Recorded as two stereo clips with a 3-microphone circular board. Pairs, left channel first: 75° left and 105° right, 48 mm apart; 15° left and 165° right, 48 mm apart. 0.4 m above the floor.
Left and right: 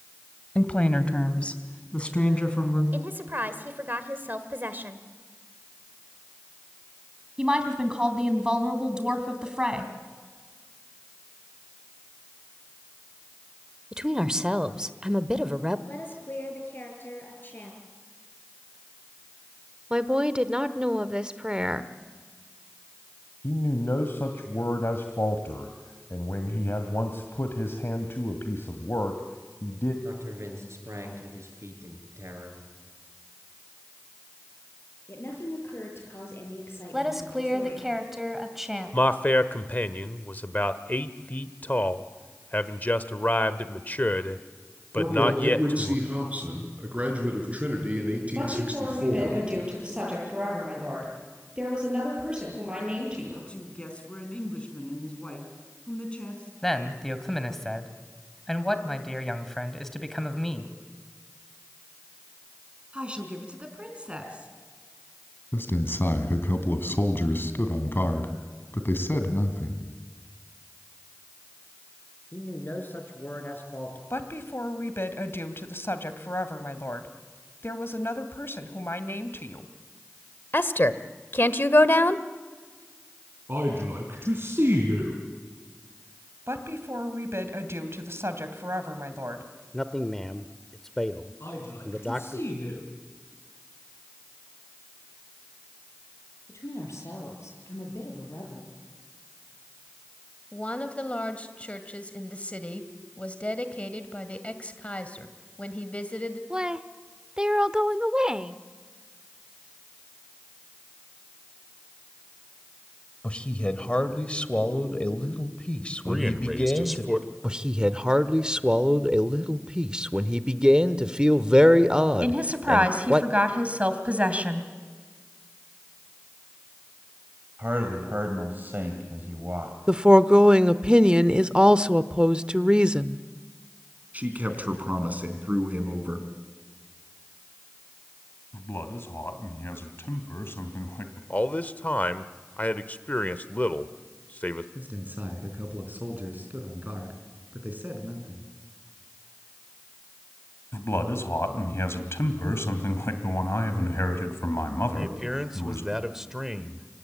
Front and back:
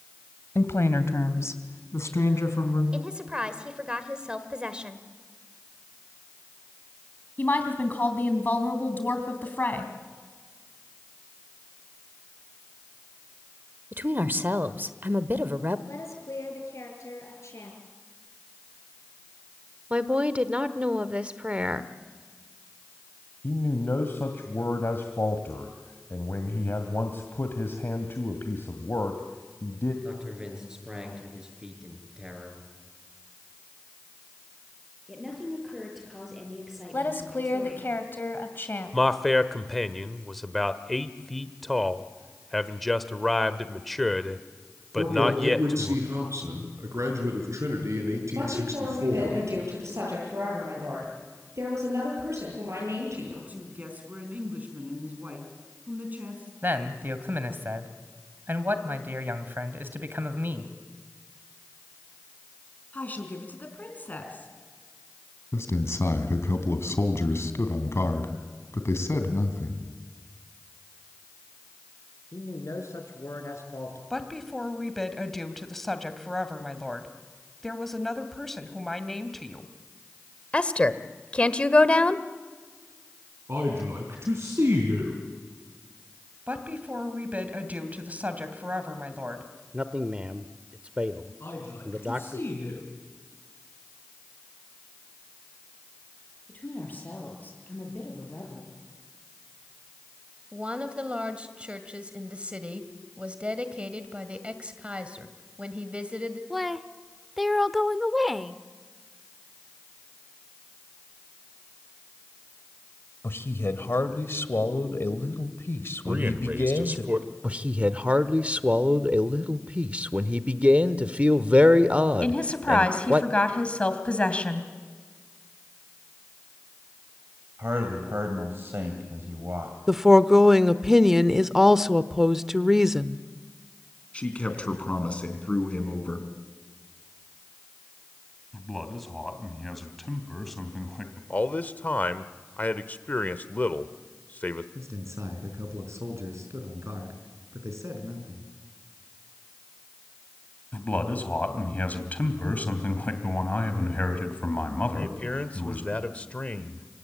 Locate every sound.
0.6 s a woman speaking: 15° left, 2 m; by 2.8 s 10° left, 4.5 m
2.9 s a woman speaking: 105° right, 1.8 m
7.4 s a woman speaking: 35° right, 2.5 m
13.9 s a woman speaking: 170° right, 1.1 m
15.9 s a woman speaking: 30° left, 6.5 m
19.9 s a woman speaking: 145° right, 1.1 m
23.4 s a man speaking: 50° left, 1.9 m
30.0 s a man speaking: 90° right, 6.5 m
35.1 s a woman speaking: 105° left, 7.5 m
36.9 s a woman speaking: 20° right, 2 m
38.9 s a man speaking: 100° left, 1.2 m
45.0 s a man speaking: 165° right, 7 m
48.4 s a woman speaking: 175° right, 10 m
53.4 s a woman speaking: 140° left, 5 m
56.6 s a man speaking: 160° left, 2 m
62.9 s a woman speaking: 40° right, 4.5 m
65.5 s a man speaking: 35° left, 3 m
72.3 s a man speaking: 30° left, 5.5 m
74.1 s a woman speaking: 100° left, 2 m
80.5 s a woman speaking: 75° left, 1.2 m
83.5 s a man speaking: 140° right, 3.5 m
86.5 s a woman speaking: 110° right, 3 m
89.7 s a man speaking: 150° left, 0.9 m
91.4 s a man speaking: 50° left, 5 m
96.5 s a woman speaking: 70° left, 8.5 m
100.5 s a woman speaking: 135° left, 1.9 m
106.5 s a woman speaking: 85° right, 0.7 m
113.2 s a man speaking: 15° left, 1.7 m
116.0 s a man speaking: 170° left, 1.4 m
117.4 s a man speaking: 155° right, 0.9 m
122.2 s a woman speaking: 45° right, 2.5 m
127.6 s a man speaking: 145° right, 2.5 m
129.9 s a woman speaking: 100° right, 0.8 m
134.1 s a man speaking: 50° right, 3.5 m
138.5 s a man speaking: 100° left, 2.5 m
141.3 s a man speaking: 45° left, 1.1 m
144.8 s a man speaking: 155° right, 4.5 m
150.7 s a man speaking: 70° left, 3 m
154.9 s a man speaking: 30° right, 1.5 m